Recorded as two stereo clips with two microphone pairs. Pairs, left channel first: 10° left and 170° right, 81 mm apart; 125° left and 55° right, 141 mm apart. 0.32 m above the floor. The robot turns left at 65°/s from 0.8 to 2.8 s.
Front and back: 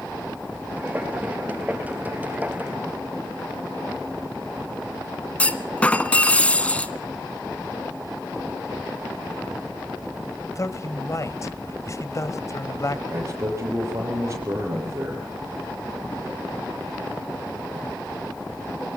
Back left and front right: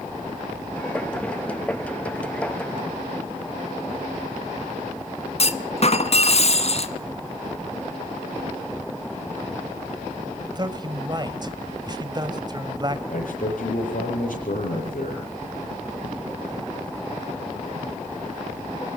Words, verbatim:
Thought he might. If he does turn black. I expect you will find this burn up there.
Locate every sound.
5.4 s a clunk: 85° left, 1.1 m
10.6 s a man speaking: 15° right, 1.6 m
13.1 s a man speaking: 135° left, 8.5 m